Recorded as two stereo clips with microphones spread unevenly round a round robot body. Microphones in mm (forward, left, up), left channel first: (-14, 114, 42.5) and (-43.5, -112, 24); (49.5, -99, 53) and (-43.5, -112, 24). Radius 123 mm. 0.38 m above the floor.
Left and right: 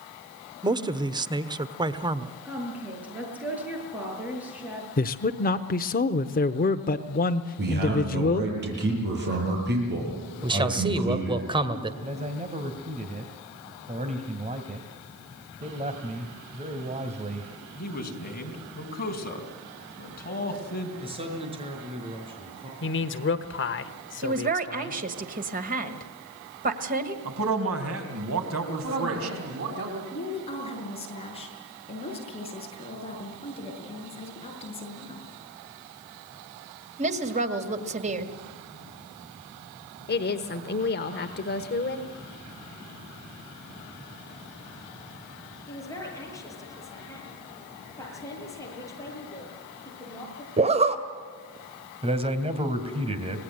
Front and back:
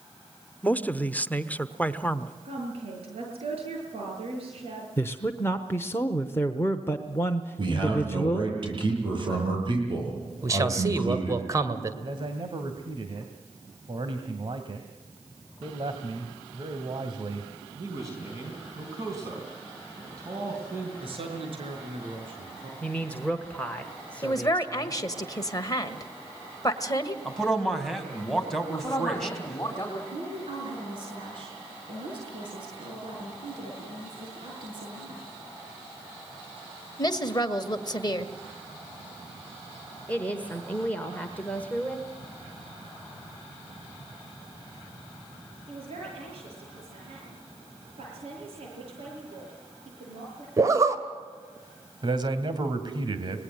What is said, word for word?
Most of these snakes are quite harmless. Come, Kate, let's go to your father's shed. This would not be so if there were but one we individual. We have no right to keep her from her people. We shall see what will come of it. As I never repeated it, or anything like it, they left me very wisely. He was named Hokosa. Tall, thin, the suddenly terrible evolution. He means rook pie. So he was very anxious to kiss her hand, but turned him. I put on my hat and walked out refreshed. Walked out refreshed. Missus Ruggles looked severe. It is something we all have to go through with. He was very anxious to kiss her hand, but turned his head which way he would. He could walk the but as I never repeated it,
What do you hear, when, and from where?
0.6 s a man speaking: 85° right, 1.1 m
2.5 s a woman speaking: straight behind, 8.5 m
5.0 s a man speaking: 85° left, 0.9 m
7.6 s a man speaking: 140° right, 9 m
10.4 s a man speaking: 155° right, 2 m
12.0 s a man speaking: 155° right, 2 m
17.8 s a man speaking: 130° left, 4.5 m
21.0 s a man speaking: 165° right, 6.5 m
22.8 s a man speaking: 100° left, 1.4 m
24.2 s a man speaking: 50° right, 1.5 m
27.2 s a man speaking: 85° right, 3.5 m
28.7 s a man speaking: 60° right, 4 m
30.1 s a woman speaking: 150° left, 7 m
37.0 s a woman speaking: 45° right, 1.8 m
40.1 s a woman speaking: 100° left, 1.4 m
45.7 s a man speaking: 160° left, 8.5 m
50.6 s a zipper: 150° right, 2 m
52.0 s a man speaking: 160° right, 3 m